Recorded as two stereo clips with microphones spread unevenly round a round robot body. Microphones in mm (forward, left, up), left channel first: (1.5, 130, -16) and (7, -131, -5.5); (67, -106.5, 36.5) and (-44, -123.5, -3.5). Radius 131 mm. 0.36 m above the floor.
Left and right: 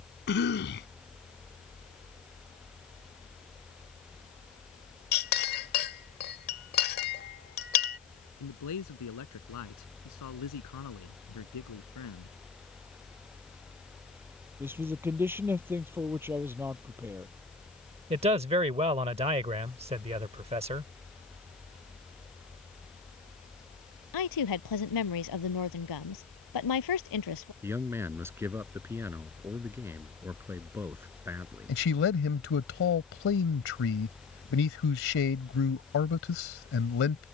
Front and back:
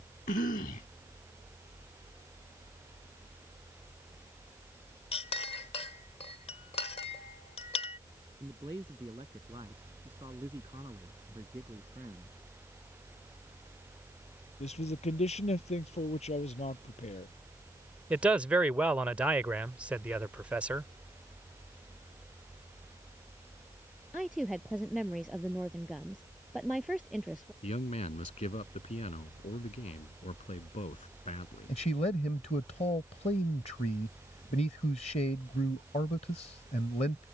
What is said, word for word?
In the blaze of the electric light, he saw Lizzie Connolly and her giggly friend. This was a condition of things for which I was not prepared. It does very well on a diagram, said the other professor. I too had pleasant memories of the Northern Gums, but my first interest was... The young man must give up the piano or the game, or play both badly. And she led him to a tall plane tree, beneath whose shade grew arbutus and length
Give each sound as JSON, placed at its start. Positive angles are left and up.
{"t": 0.3, "sound": "a cough", "azimuth_deg": 40}
{"t": 5.1, "sound": "a clink", "azimuth_deg": 60}
{"t": 8.4, "sound": "a man speaking", "azimuth_deg": 115}
{"t": 14.6, "sound": "a man speaking", "azimuth_deg": -5}
{"t": 18.1, "sound": "a man speaking", "azimuth_deg": -145}
{"t": 24.1, "sound": "a woman speaking", "azimuth_deg": 100}
{"t": 27.6, "sound": "a man speaking", "azimuth_deg": -10}
{"t": 31.7, "sound": "a man speaking", "azimuth_deg": 65}